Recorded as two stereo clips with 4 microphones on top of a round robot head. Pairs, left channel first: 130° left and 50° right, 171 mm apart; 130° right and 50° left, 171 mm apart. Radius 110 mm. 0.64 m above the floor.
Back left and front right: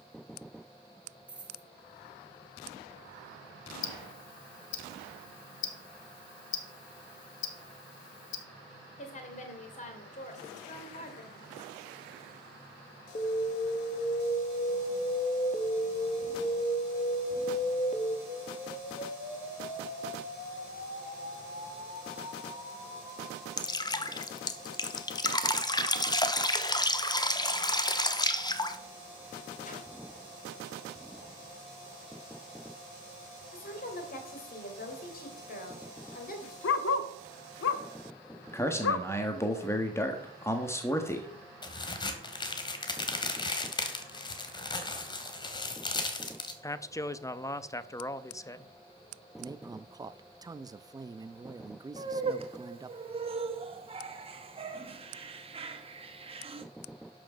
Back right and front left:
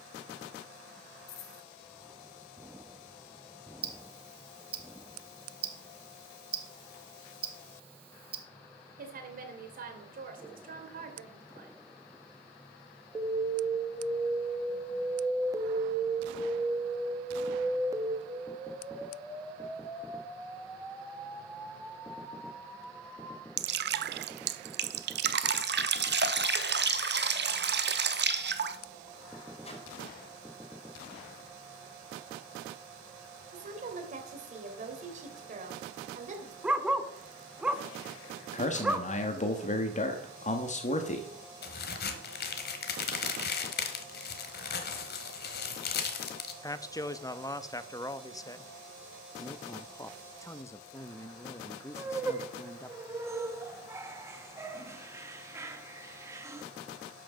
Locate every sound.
1.3 s a dropped coin: 130° right, 1.1 m
3.8 s ticking: 105° left, 1.0 m
9.0 s a woman speaking: 85° left, 2.5 m
13.2 s an alarm: 110° left, 1.4 m
18.3 s an explosion: 140° left, 2.5 m
23.6 s dripping: 65° left, 0.7 m
29.6 s a whoosh: 175° left, 3 m
33.5 s a woman speaking: 95° left, 2.5 m
36.6 s a dog barking: 135° left, 0.7 m
38.5 s a man speaking: 160° right, 1.2 m
41.6 s a crack: 165° right, 1.2 m
46.6 s a man speaking: straight behind, 0.7 m
49.4 s a man speaking: 80° right, 0.6 m
52.0 s laughter: 15° right, 1.2 m